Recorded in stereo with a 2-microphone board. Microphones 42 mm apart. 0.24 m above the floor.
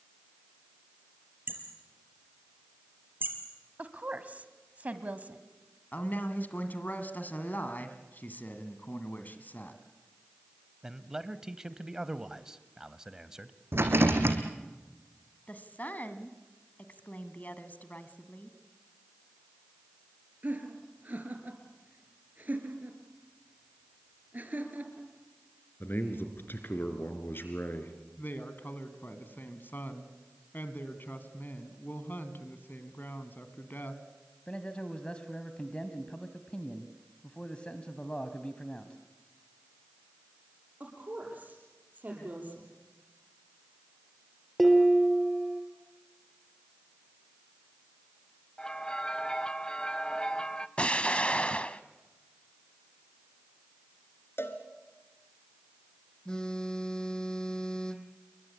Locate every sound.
1.5 s hammering: 55° right (ahead or behind), 3 m
3.8 s a woman speaking: 35° right (ahead or behind), 1.6 m
5.9 s a man speaking: 45° left (ahead or behind), 1.7 m
10.8 s a man speaking: 15° right (ahead or behind), 0.9 m
13.7 s a rattle: 65° right (ahead or behind), 3 m
15.5 s a woman speaking: 40° left (ahead or behind), 1.7 m
20.4 s laughter: 45° right (ahead or behind), 4.5 m
25.8 s a man speaking: 55° left (ahead or behind), 3 m
28.2 s a woman speaking: 50° left (ahead or behind), 2 m
34.5 s a man speaking: 25° left (ahead or behind), 1.4 m
40.8 s a woman speaking: 40° right (ahead or behind), 8 m
44.6 s dishes clattering: 5° left (ahead or behind), 3.5 m
48.6 s a bell: 20° left (ahead or behind), 0.6 m
50.8 s an explosion: 30° left (ahead or behind), 0.8 m
54.4 s a cowbell: 65° left (ahead or behind), 2 m
56.2 s a phone buzzing: 20° left (ahead or behind), 1.4 m